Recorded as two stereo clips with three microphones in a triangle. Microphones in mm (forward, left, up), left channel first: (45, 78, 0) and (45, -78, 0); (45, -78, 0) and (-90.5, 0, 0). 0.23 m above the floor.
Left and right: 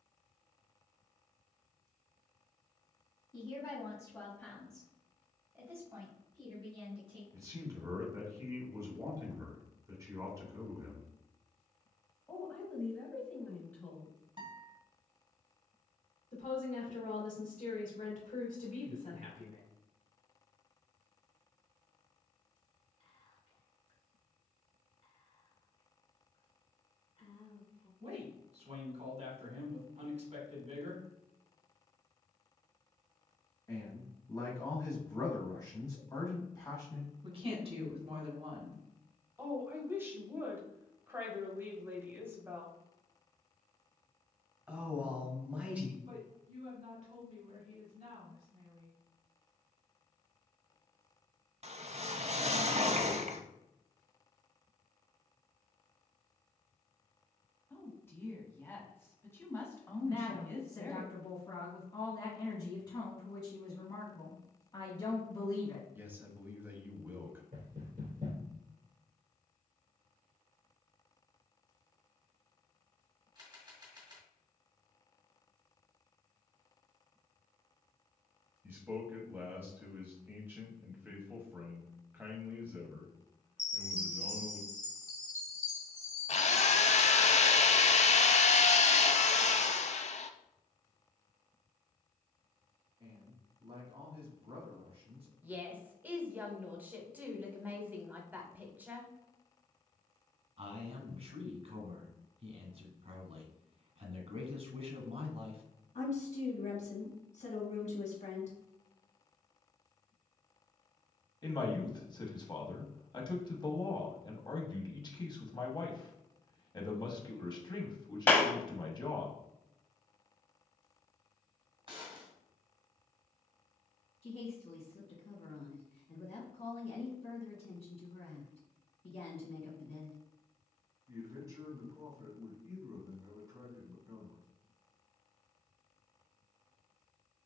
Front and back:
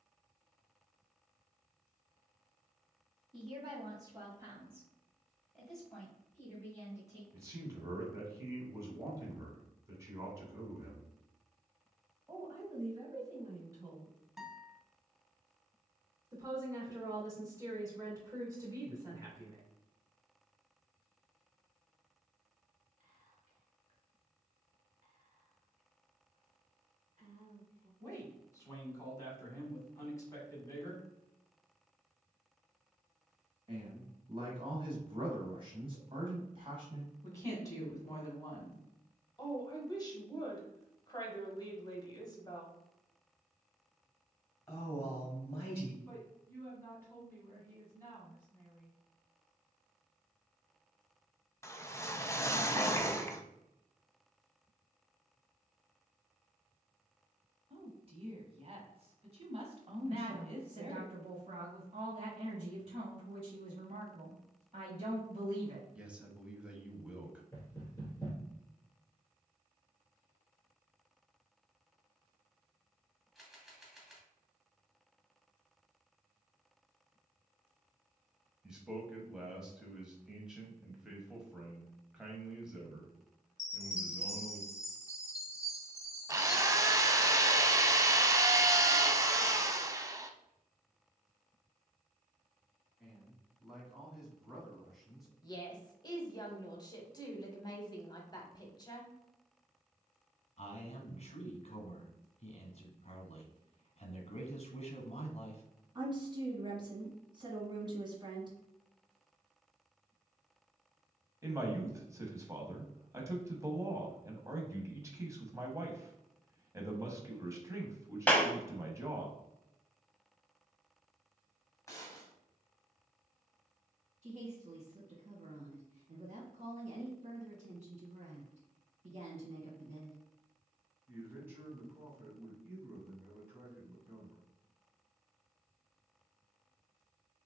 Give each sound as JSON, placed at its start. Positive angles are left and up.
{"t": 3.3, "sound": "a woman speaking", "azimuth_deg": 125, "distance_m": 1.9}
{"t": 7.3, "sound": "a man speaking", "azimuth_deg": -145, "distance_m": 1.7}
{"t": 12.3, "sound": "a woman speaking", "azimuth_deg": 150, "distance_m": 1.3}
{"t": 14.4, "sound": "a guitar", "azimuth_deg": -125, "distance_m": 0.9}
{"t": 16.3, "sound": "a woman speaking", "azimuth_deg": 85, "distance_m": 2.5}
{"t": 23.0, "sound": "whispering", "azimuth_deg": 125, "distance_m": 2.0}
{"t": 28.0, "sound": "a man speaking", "azimuth_deg": -90, "distance_m": 1.8}
{"t": 33.7, "sound": "a man speaking", "azimuth_deg": 135, "distance_m": 1.2}
{"t": 37.2, "sound": "a woman speaking", "azimuth_deg": -85, "distance_m": 2.0}
{"t": 39.4, "sound": "a woman speaking", "azimuth_deg": -35, "distance_m": 1.3}
{"t": 44.7, "sound": "a man speaking", "azimuth_deg": -30, "distance_m": 1.6}
{"t": 46.1, "sound": "a woman speaking", "azimuth_deg": -100, "distance_m": 1.5}
{"t": 51.6, "sound": "a whoosh", "azimuth_deg": -95, "distance_m": 0.5}
{"t": 57.7, "sound": "a woman speaking", "azimuth_deg": 155, "distance_m": 1.3}
{"t": 60.0, "sound": "a woman speaking", "azimuth_deg": 130, "distance_m": 1.6}
{"t": 66.0, "sound": "a man speaking", "azimuth_deg": -140, "distance_m": 0.9}
{"t": 67.5, "sound": "knocking", "azimuth_deg": -100, "distance_m": 2.5}
{"t": 73.3, "sound": "a camera shutter", "azimuth_deg": -120, "distance_m": 1.5}
{"t": 78.6, "sound": "a man speaking", "azimuth_deg": -130, "distance_m": 0.9}
{"t": 83.6, "sound": "a chime", "azimuth_deg": 30, "distance_m": 1.0}
{"t": 86.3, "sound": "a drill", "azimuth_deg": 90, "distance_m": 0.5}
{"t": 93.0, "sound": "a man speaking", "azimuth_deg": -120, "distance_m": 1.9}
{"t": 95.4, "sound": "a woman speaking", "azimuth_deg": -25, "distance_m": 1.0}
{"t": 100.6, "sound": "a man speaking", "azimuth_deg": -60, "distance_m": 1.5}
{"t": 106.0, "sound": "a woman speaking", "azimuth_deg": 100, "distance_m": 1.5}
{"t": 111.4, "sound": "a man speaking", "azimuth_deg": 105, "distance_m": 1.0}
{"t": 118.3, "sound": "a clap", "azimuth_deg": 30, "distance_m": 0.8}
{"t": 121.9, "sound": "a gunshot", "azimuth_deg": -85, "distance_m": 1.3}
{"t": 124.2, "sound": "a woman speaking", "azimuth_deg": 125, "distance_m": 2.0}
{"t": 131.1, "sound": "a man speaking", "azimuth_deg": -140, "distance_m": 2.0}